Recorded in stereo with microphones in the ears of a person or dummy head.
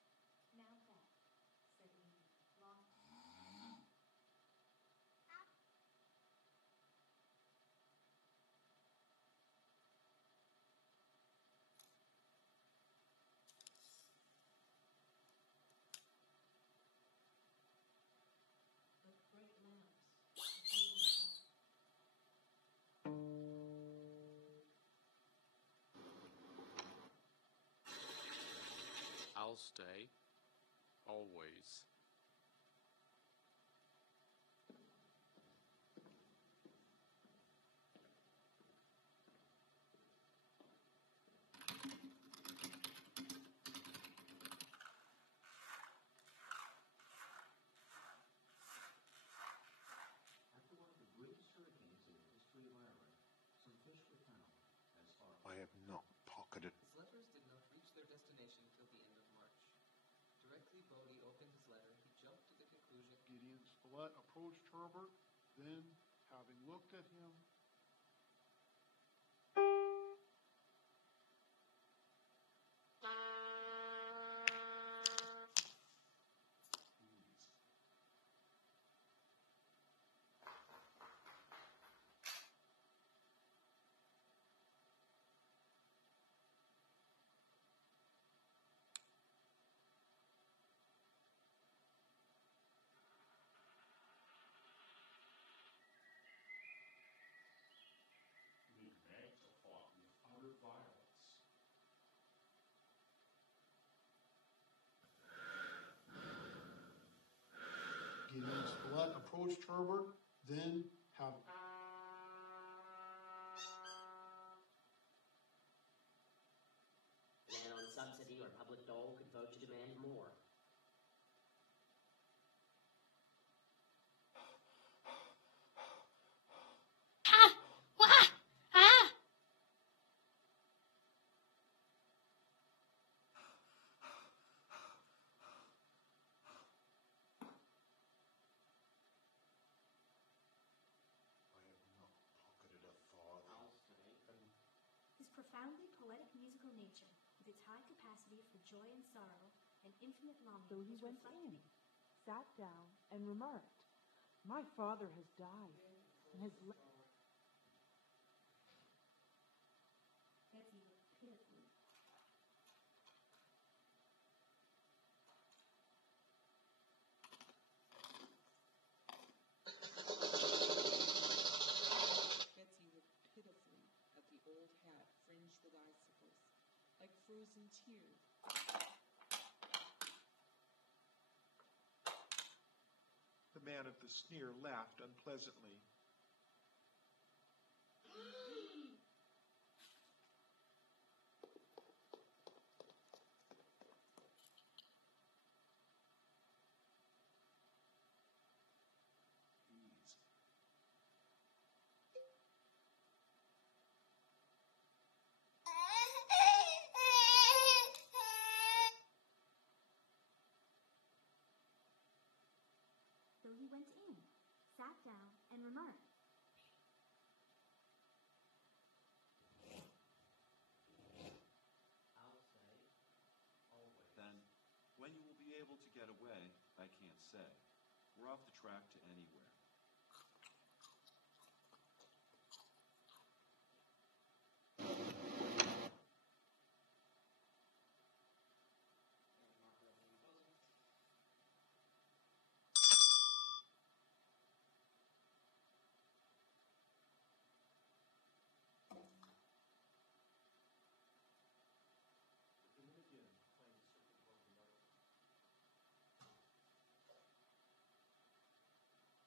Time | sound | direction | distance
0.5 | a woman speaking | 5° right (ahead or behind) | 5.5 m
2.9 | snoring | 30° left (ahead or behind) | 4 m
5.3 | a child speaking | 70° left (ahead or behind) | 3 m
11.8 | scissors | 15° right (ahead or behind) | 1.7 m
13.5 | tape being pulled | 75° left (ahead or behind) | 1.1 m
19.0 | a woman speaking | 65° left (ahead or behind) | 6 m
20.4 | a siren | 25° left (ahead or behind) | 4.5 m
23.1 | a guitar | 45° left (ahead or behind) | 1.6 m
25.9 | a bell | 60° right (ahead or behind) | 1.4 m
27.9 | boiling | 60° right (ahead or behind) | 9.5 m
29.4 | a man speaking | 65° left (ahead or behind) | 0.5 m
34.7 | footsteps | 20° left (ahead or behind) | 1.9 m
41.5 | typing on a keyboard | 80° right | 2.5 m
44.7 | a zipper | 70° right (ahead or behind) | 3 m
50.5 | a man speaking | 25° right (ahead or behind) | 9 m
55.5 | a man speaking | 5° left (ahead or behind) | 0.5 m
56.8 | a man speaking | 75° right (ahead or behind) | 4 m
63.3 | a man speaking | 5° right (ahead or behind) | 1.0 m
69.6 | a piano | 55° left (ahead or behind) | 0.7 m
73.0 | a trumpet | 20° right (ahead or behind) | 1.1 m
74.5 | a crack | 70° left (ahead or behind) | 1.0 m
77.0 | a man speaking | 80° right | 3.5 m
80.4 | footsteps | 15° right (ahead or behind) | 4 m
82.2 | a camera shutter | 55° right (ahead or behind) | 7 m
89.0 | a finger snap | 75° right (ahead or behind) | 0.6 m
92.9 | a dropped coin | 50° right (ahead or behind) | 9.5 m
95.8 | a bird | 50° right (ahead or behind) | 1.6 m
98.7 | a man speaking | 50° left (ahead or behind) | 8 m
105.0 | breathing | 60° right (ahead or behind) | 3.5 m
108.3 | a man speaking | 75° left (ahead or behind) | 3.5 m
111.5 | a trumpet | 5° right (ahead or behind) | 8.5 m
113.6 | a squeak | 5° right (ahead or behind) | 7.5 m
117.5 | a man speaking | 75° left (ahead or behind) | 4 m
124.3 | breathing | 30° left (ahead or behind) | 1.1 m
127.2 | a scream | 30° left (ahead or behind) | 0.6 m
133.3 | breathing | 50° left (ahead or behind) | 5 m
137.4 | a thud | 75° left (ahead or behind) | 5 m
141.5 | a man speaking | 20° left (ahead or behind) | 4.5 m
143.5 | a man speaking | 5° right (ahead or behind) | 10 m
145.2 | a woman speaking | 65° left (ahead or behind) | 3 m
150.7 | a woman speaking | 25° left (ahead or behind) | 0.9 m
155.7 | a drawer | 40° left (ahead or behind) | 10 m
160.5 | a woman speaking | 70° right (ahead or behind) | 7 m
161.8 | crushing | 70° right (ahead or behind) | 9 m
167.2 | chewing | 65° left (ahead or behind) | 2.5 m
169.7 | a drill | 25° right (ahead or behind) | 0.8 m
172.6 | a woman speaking | 35° right (ahead or behind) | 2 m
178.4 | crushing | 80° right | 3 m
183.6 | a man speaking | 10° right (ahead or behind) | 1.7 m
188.0 | breathing | 5° right (ahead or behind) | 1.8 m
189.8 | crushing | centre (ahead or behind) | 9 m
191.4 | running footsteps | centre (ahead or behind) | 2.5 m
194.4 | keys jangling | 20° left (ahead or behind) | 1.7 m
199.7 | a man speaking | 60° right (ahead or behind) | 2.5 m
202.2 | a cowbell | 45° right (ahead or behind) | 0.7 m
205.7 | a baby crying | 45° left (ahead or behind) | 0.9 m
207.9 | scissors | 5° left (ahead or behind) | 3 m
213.4 | a woman speaking | 70° right (ahead or behind) | 0.7 m
216.6 | whispering | 30° right (ahead or behind) | 8.5 m
219.4 | a zipper | 35° left (ahead or behind) | 6.5 m
222.2 | a man speaking | 40° left (ahead or behind) | 6.5 m
224.2 | a man speaking | 65° left (ahead or behind) | 2 m
230.1 | chewing | 60° left (ahead or behind) | 3 m
234.8 | a bell | 45° right (ahead or behind) | 1.3 m
239.3 | writing | 65° left (ahead or behind) | 5 m
242.8 | a bell | 75° left (ahead or behind) | 1.2 m
248.9 | dripping | 85° left | 7.5 m
252.6 | a man speaking | 5° left (ahead or behind) | 5 m
256.2 | dishes clattering | 80° right | 4.5 m